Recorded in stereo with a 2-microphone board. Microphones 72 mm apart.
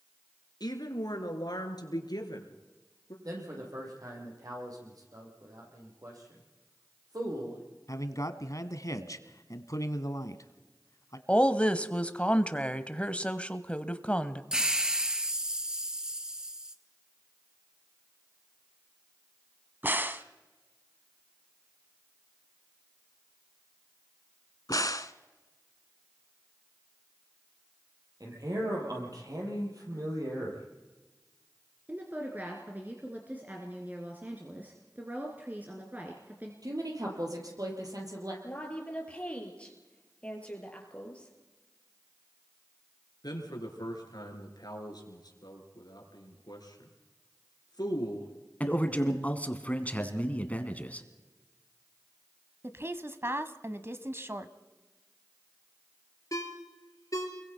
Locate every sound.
0.6 s a woman speaking: 70° left (ahead or behind), 3 m
3.2 s a man speaking: 55° right (ahead or behind), 8 m
7.9 s a man speaking: 50° left (ahead or behind), 1.5 m
11.3 s a woman speaking: 15° left (ahead or behind), 0.9 m
14.5 s a hiss: 10° right (ahead or behind), 1.1 m
19.8 s a crack: 30° right (ahead or behind), 0.9 m
24.7 s a crack: 55° left (ahead or behind), 0.9 m
28.2 s a man speaking: 55° right (ahead or behind), 7 m
31.9 s a woman speaking: 25° right (ahead or behind), 2.5 m
36.6 s a woman speaking: 55° right (ahead or behind), 5.5 m
38.4 s a woman speaking: 15° left (ahead or behind), 5 m
43.2 s a man speaking: 70° left (ahead or behind), 4.5 m
48.6 s a man speaking: 20° left (ahead or behind), 1.9 m
52.6 s a woman speaking: 35° right (ahead or behind), 1.2 m
56.3 s a ringtone: 50° left (ahead or behind), 3.5 m